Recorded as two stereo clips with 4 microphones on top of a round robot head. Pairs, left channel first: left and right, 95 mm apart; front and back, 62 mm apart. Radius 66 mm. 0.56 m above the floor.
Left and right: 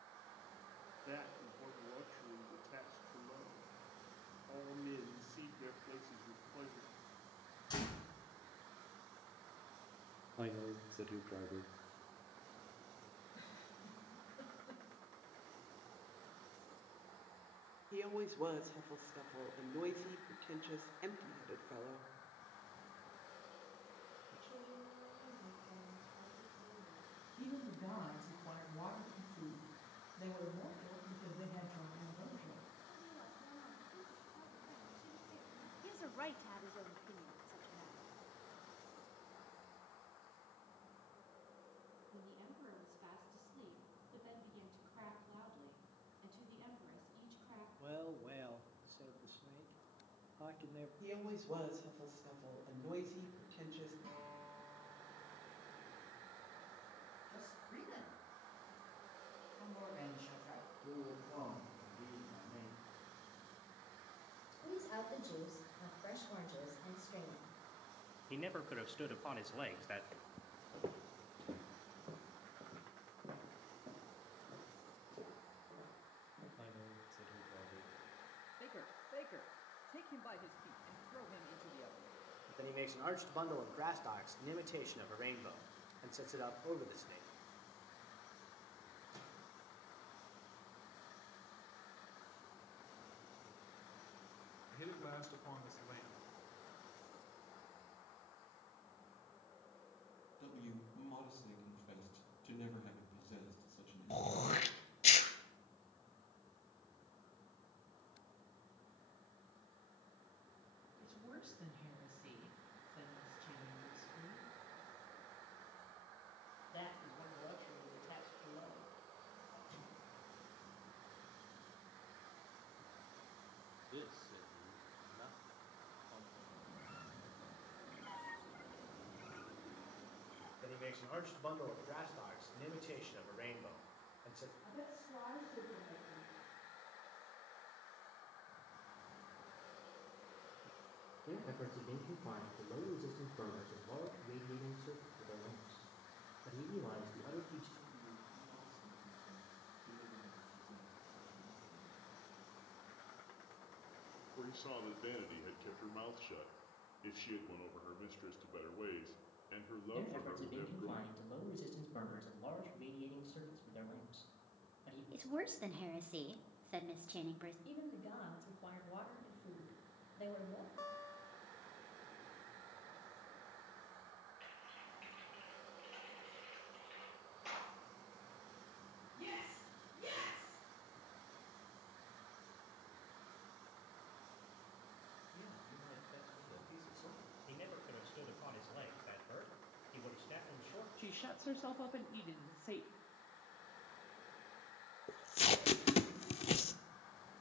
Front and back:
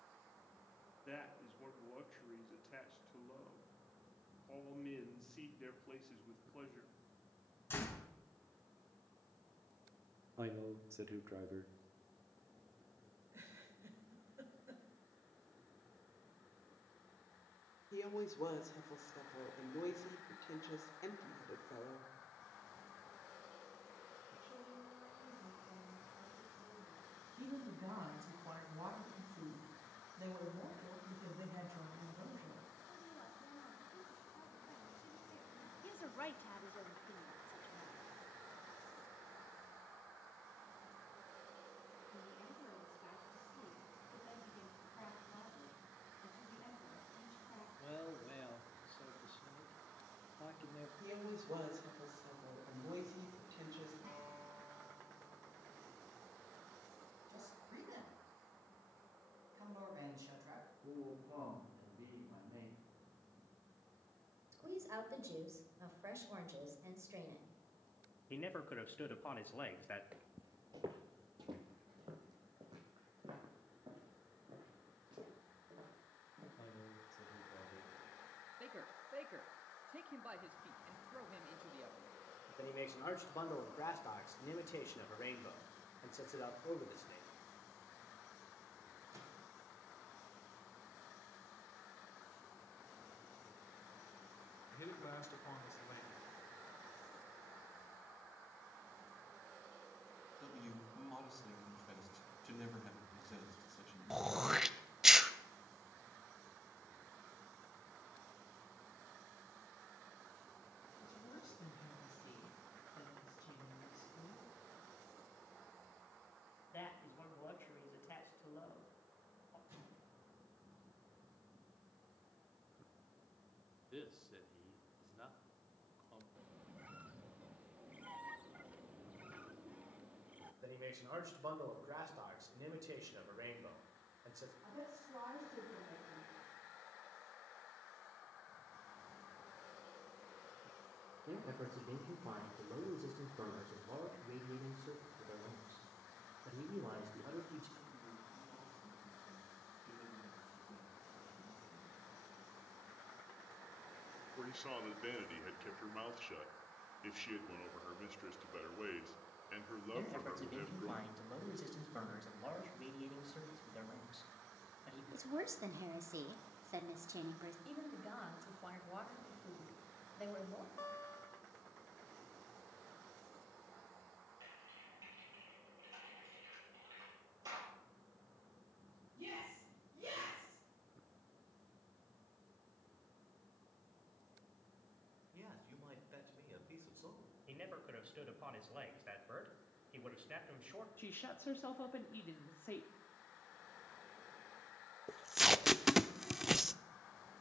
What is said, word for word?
That is one of the luxuries attached to love. All men seek their places with pleasure. I know, said Hoopdriver. He always was Hufflescuffle, a noisy, pretentious, empty-headed fellow. Even the gods required water and food. They were immortal because they had drunk ambrosia. He has a right to have his own opinion on such matters. When the emperor was fast asleep, the bed began to crack loudly, and to the empress each crack... Well, well, said the snake. I can never... He always was Hufflescuffle, a noisy, pretentious... Just read them. Hamburg and Shadrach. Who will come and read my name? Squeeze out the juice of fresh oranges and strain it. He never could have stood upon his legs, that... I know, said Hoopdriver. Baker, Baker, take him by his feet and throw him into the oven. Then he makes an arched bundle of grass stalks in imitation of a rainbow, and sets it up over the snake. I hit at last upon this lamp. W modestly confessed to never having possessed such an instrument. It's worse than heresy, said Miss Cheney briskly. That is one of the luxuries attached to love. This, said he, is not humble. Then he makes an arched bundle of grass stalks in imitation of a rainbow, and sets... I bet Squire said he'll make them. Their efforts had been confined to low-resistance burners of large radiating circuits for their lamps, but he realized the utter futility. W modestly confessed to never having possessed such an instrument. For he saw that Vanity had kept her mouth shut, if she had won over her mistress to better ways, and her love their for her would have grown. Their efforts had been confined to low-resistance burners of large radiating circuits for their lamps, but he... It's worse than heresy, said Miss Cheney briskly. Even the gods required water and food. They were immortal. Yes! Yes! Yeah, you might fetch me a piece of soap. He never could have stood upon his legs, that Bert. He would have snapped him short. She shuts herself up in Eden with Satan.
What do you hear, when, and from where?
1.1 s a man speaking: 75° right, 1.5 m
7.7 s a door slam: 50° left, 2.5 m
10.4 s a man speaking: 155° right, 1.1 m
13.3 s a giggle: 145° left, 1.9 m
17.9 s a woman speaking: 25° right, 1.5 m
24.4 s a woman speaking: 115° right, 3 m
27.4 s a woman speaking: 150° left, 4 m
32.9 s a woman speaking: 45° left, 4 m
35.8 s a woman speaking: 35° left, 1.1 m
42.1 s a woman speaking: 65° right, 6.5 m
47.8 s a man speaking: 50° right, 1.1 m
51.0 s a woman speaking: 150° right, 2.5 m
54.0 s a guitar: 125° right, 7 m
57.3 s a man speaking: 165° left, 5 m
60.8 s a man speaking: 175° right, 9.5 m
64.5 s a woman speaking: 145° left, 2.5 m
68.3 s a man speaking: 5° left, 0.9 m
70.1 s footsteps: 140° right, 0.5 m; by 76.5 s 145° right, 4.5 m
76.6 s a man speaking: 5° right, 3 m
78.6 s a man speaking: 135° left, 0.8 m
82.6 s a man speaking: 40° right, 1.3 m
89.1 s a microwave: 145° right, 1.8 m
94.7 s a man speaking: 35° left, 1.9 m
100.4 s a man speaking: 90° left, 3 m
104.1 s throat clearing: 100° left, 0.7 m
111.0 s a woman speaking: 25° right, 4 m
116.7 s a man speaking: 50° left, 3 m
119.7 s a microwave: 120° right, 7.5 m
123.9 s a man speaking: 100° right, 1.0 m
126.3 s a squeak: 150° left, 0.6 m
130.6 s a man speaking: 170° left, 2.5 m
134.6 s a woman speaking: 155° left, 5 m
141.3 s a man speaking: 160° left, 1.8 m
147.8 s a man speaking: 50° right, 7 m
154.4 s a man speaking: 100° left, 1.4 m
159.9 s a man speaking: 90° left, 3 m
165.1 s a woman speaking: 160° right, 0.9 m
167.7 s a woman speaking: 90° left, 2.5 m
170.8 s a guitar: 40° left, 0.6 m
174.4 s typing on a keyboard: straight behind, 8.5 m
179.2 s a shout: 150° right, 9 m
185.3 s a man speaking: 135° left, 2.5 m
187.5 s a man speaking: 115° left, 2.5 m
191.0 s a woman speaking: 35° left, 1.0 m
195.1 s tape being pulled: 95° left, 0.5 m